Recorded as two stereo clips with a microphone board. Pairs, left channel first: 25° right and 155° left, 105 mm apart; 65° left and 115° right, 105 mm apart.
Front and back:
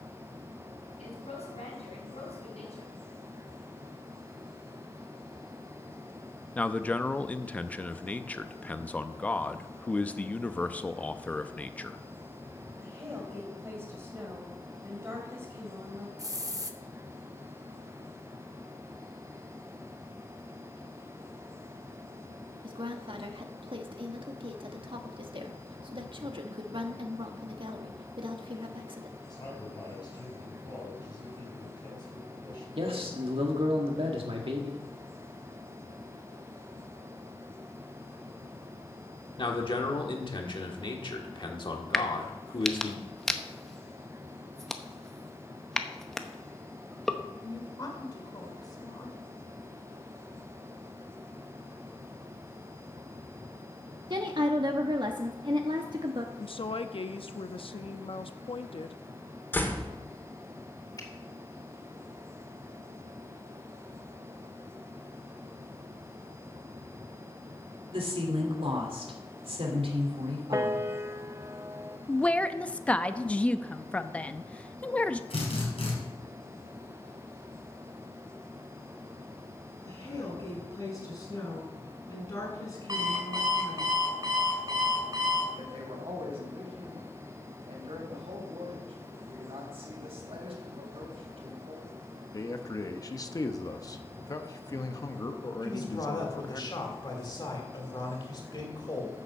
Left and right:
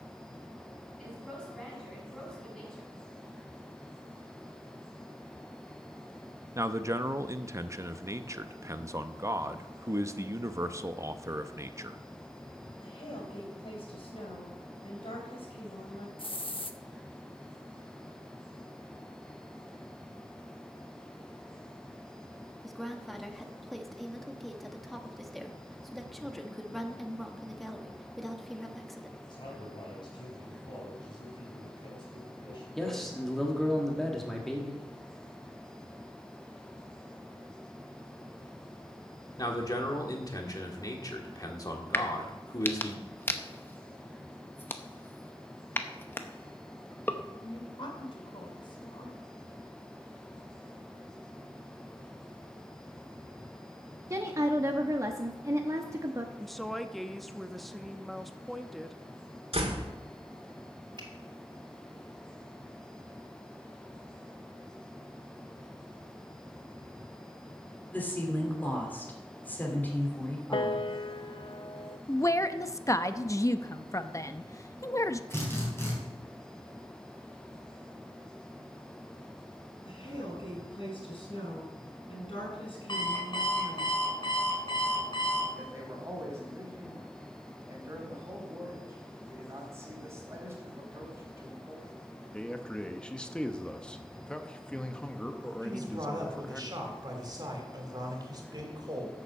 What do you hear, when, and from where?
1.0 s a woman speaking: 15° right, 5.5 m
6.5 s a man speaking: 85° right, 0.6 m
12.8 s a woman speaking: 90° left, 4 m
16.2 s a hiss: 100° left, 0.7 m
22.6 s a woman speaking: 155° left, 1.2 m
29.3 s a man speaking: 25° left, 4.5 m
32.8 s a man speaking: 155° left, 1.5 m
39.4 s a man speaking: 15° left, 1.7 m
41.9 s a crack: 60° left, 0.8 m
47.4 s a woman speaking: 30° left, 2.5 m
54.1 s a woman speaking: 170° right, 0.8 m
56.4 s a woman speaking: 20° right, 0.6 m
59.5 s a door slam: 95° right, 1.8 m
61.0 s a finger snap: 75° right, 2 m
67.9 s a woman speaking: 140° left, 2.5 m
70.5 s a piano: 100° left, 0.6 m
72.1 s a woman speaking: 45° left, 0.6 m
75.3 s a drill: 5° left, 4 m
79.8 s a woman speaking: 35° left, 6 m
82.9 s an alarm clock: 110° left, 4.5 m
85.5 s a man speaking: 175° right, 4 m
92.3 s a man speaking: 5° right, 0.8 m
95.6 s a man speaking: 65° right, 3 m